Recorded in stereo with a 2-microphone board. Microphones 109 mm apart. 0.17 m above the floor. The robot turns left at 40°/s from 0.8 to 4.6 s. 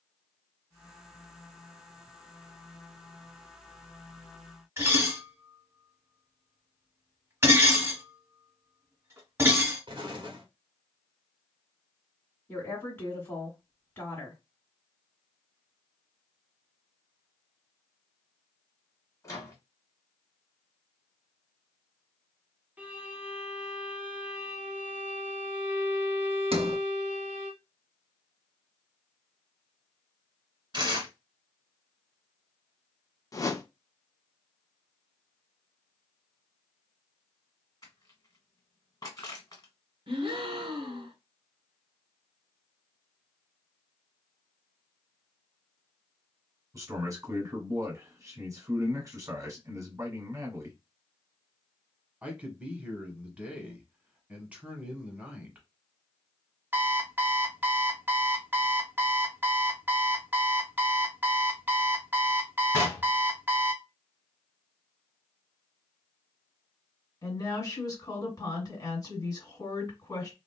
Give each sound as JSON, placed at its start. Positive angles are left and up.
{"t": 4.8, "sound": "dishes clattering", "side_deg": -25, "distance_m": 1.2}
{"t": 9.9, "sound": "an explosion", "side_deg": -45, "distance_m": 0.8}
{"t": 12.5, "sound": "a woman speaking", "side_deg": 25, "distance_m": 1.7}
{"t": 19.2, "sound": "a microwave", "side_deg": 30, "distance_m": 1.3}
{"t": 22.8, "sound": "a violin", "side_deg": -15, "distance_m": 1.1}
{"t": 26.5, "sound": "a sliding door", "side_deg": -65, "distance_m": 0.5}
{"t": 30.7, "sound": "tearing paper", "side_deg": -45, "distance_m": 0.9}
{"t": 33.3, "sound": "a whoosh", "side_deg": 30, "distance_m": 0.5}
{"t": 37.8, "sound": "crushing", "side_deg": 35, "distance_m": 1.4}
{"t": 40.1, "sound": "a gasp", "side_deg": -50, "distance_m": 0.7}
{"t": 46.7, "sound": "a man speaking", "side_deg": -30, "distance_m": 1.3}
{"t": 52.2, "sound": "a man speaking", "side_deg": -15, "distance_m": 1.1}
{"t": 56.7, "sound": "an alarm clock", "side_deg": -20, "distance_m": 0.5}
{"t": 62.7, "sound": "knocking", "side_deg": 30, "distance_m": 1.4}
{"t": 67.2, "sound": "a woman speaking", "side_deg": 35, "distance_m": 1.9}